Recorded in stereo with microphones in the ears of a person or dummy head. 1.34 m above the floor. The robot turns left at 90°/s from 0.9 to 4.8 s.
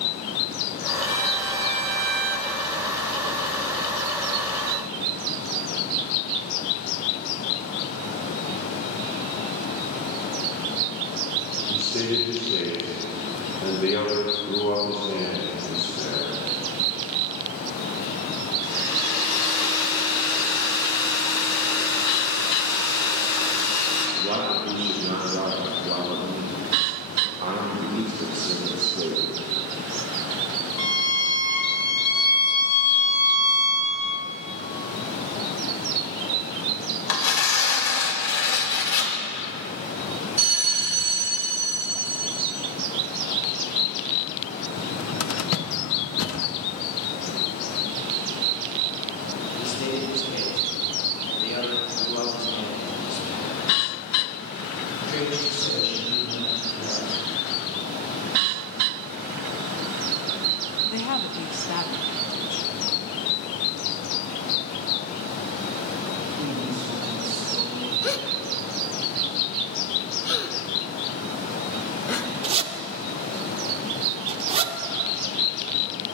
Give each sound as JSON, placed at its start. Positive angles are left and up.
{"t": 1.1, "sound": "a violin", "azimuth_deg": 30, "distance_m": 1.4}
{"t": 11.7, "sound": "a man speaking", "side_deg": 40, "distance_m": 1.6}
{"t": 18.6, "sound": "a hair dryer", "side_deg": 75, "distance_m": 4.0}
{"t": 24.2, "sound": "a man speaking", "side_deg": -35, "distance_m": 1.3}
{"t": 30.8, "sound": "a violin", "side_deg": 20, "distance_m": 0.9}
{"t": 37.1, "sound": "tearing paper", "side_deg": 70, "distance_m": 2.5}
{"t": 40.4, "sound": "a bell", "side_deg": -10, "distance_m": 3.5}
{"t": 44.8, "sound": "a cupboard door", "side_deg": 80, "distance_m": 0.8}
{"t": 49.6, "sound": "a man speaking", "side_deg": 70, "distance_m": 2.0}
{"t": 55.1, "sound": "a man speaking", "side_deg": 80, "distance_m": 5.0}
{"t": 60.9, "sound": "a woman speaking", "side_deg": 55, "distance_m": 0.5}
{"t": 66.4, "sound": "a man speaking", "side_deg": -30, "distance_m": 3.5}
{"t": 68.0, "sound": "a gasp", "side_deg": 15, "distance_m": 0.8}
{"t": 72.4, "sound": "a zipper", "side_deg": -25, "distance_m": 0.6}